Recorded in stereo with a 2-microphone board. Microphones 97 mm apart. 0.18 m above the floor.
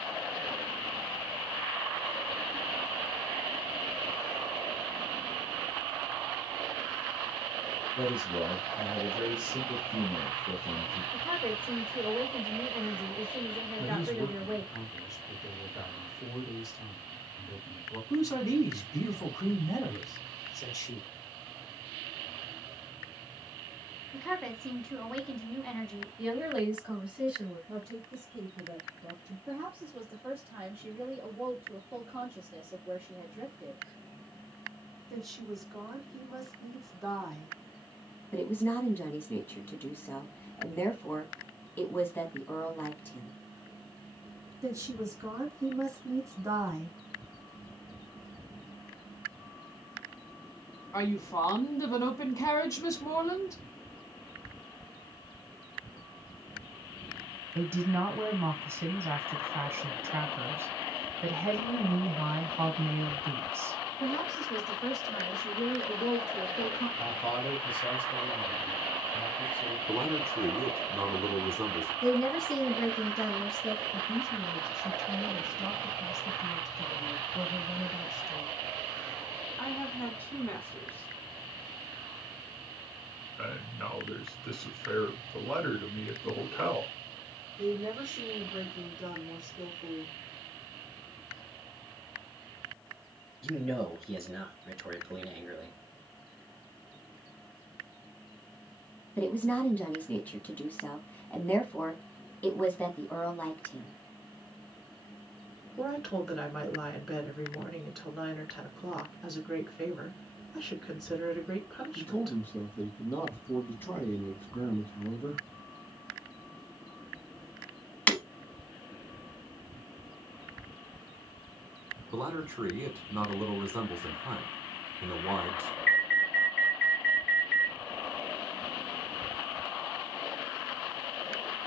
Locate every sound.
8.0 s a man speaking: 10° right (ahead or behind), 1.5 m
11.1 s a woman speaking: 20° right (ahead or behind), 3 m
13.8 s a man speaking: 35° left (ahead or behind), 1.4 m
18.1 s a man speaking: 35° left (ahead or behind), 1.5 m
24.1 s a woman speaking: 5° left (ahead or behind), 1.0 m
26.2 s a woman speaking: 10° right (ahead or behind), 1.7 m
27.7 s a woman speaking: 35° right (ahead or behind), 1.9 m
29.5 s a woman speaking: 15° right (ahead or behind), 2.5 m
35.1 s a woman speaking: centre (ahead or behind), 1.1 m
38.3 s a woman speaking: 20° left (ahead or behind), 1.1 m
44.6 s a woman speaking: 35° right (ahead or behind), 1.6 m
50.9 s a woman speaking: 30° left (ahead or behind), 1.1 m
57.5 s a woman speaking: 25° right (ahead or behind), 1.1 m
64.0 s a woman speaking: 40° left (ahead or behind), 1.8 m
67.0 s a man speaking: 15° left (ahead or behind), 1.9 m
69.9 s a man speaking: 30° right (ahead or behind), 1.2 m
72.0 s a woman speaking: 5° left (ahead or behind), 1.1 m
73.9 s a woman speaking: 5° right (ahead or behind), 1.2 m
79.6 s a woman speaking: 20° left (ahead or behind), 1.3 m
83.4 s a man speaking: 5° left (ahead or behind), 1.8 m
87.6 s a woman speaking: 35° right (ahead or behind), 2.5 m
93.4 s a man speaking: centre (ahead or behind), 2.5 m
99.2 s a woman speaking: 15° left (ahead or behind), 1.1 m
105.8 s a woman speaking: centre (ahead or behind), 2 m
112.0 s a man speaking: 20° left (ahead or behind), 1.2 m
118.1 s breaking glass: 15° left (ahead or behind), 0.8 m
122.1 s a man speaking: 25° right (ahead or behind), 1.4 m
125.9 s an alarm: 10° left (ahead or behind), 1.1 m